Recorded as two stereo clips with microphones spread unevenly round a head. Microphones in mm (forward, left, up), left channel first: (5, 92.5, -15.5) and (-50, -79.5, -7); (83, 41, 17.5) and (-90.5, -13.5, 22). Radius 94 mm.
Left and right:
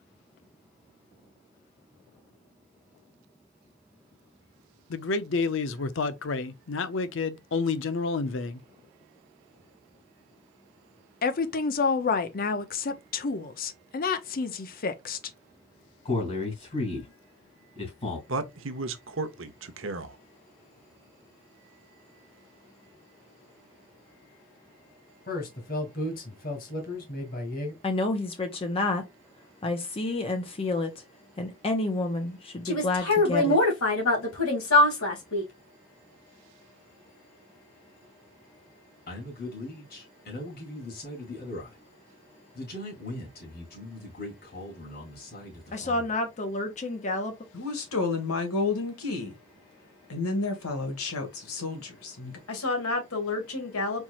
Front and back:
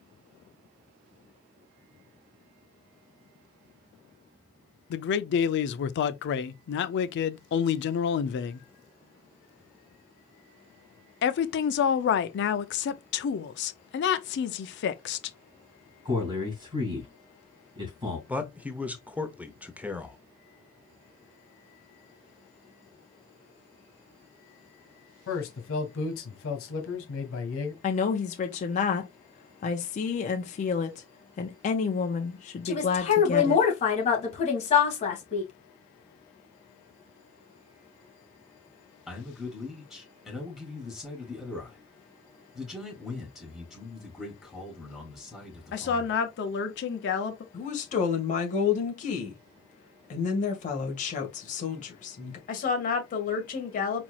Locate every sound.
4.9 s a man speaking: 45° left, 0.7 m
11.2 s a woman speaking: 35° left, 0.7 m
16.1 s a man speaking: 130° left, 3 m
18.3 s a man speaking: 80° right, 0.8 m
25.3 s a man speaking: 25° left, 1.9 m
27.8 s a woman speaking: 30° left, 0.8 m
32.6 s a woman speaking: 75° left, 2.5 m
39.1 s a man speaking: 110° left, 3.5 m
45.7 s a woman speaking: 25° left, 1.1 m
47.5 s a woman speaking: 70° left, 2 m
52.5 s a woman speaking: 65° left, 1.9 m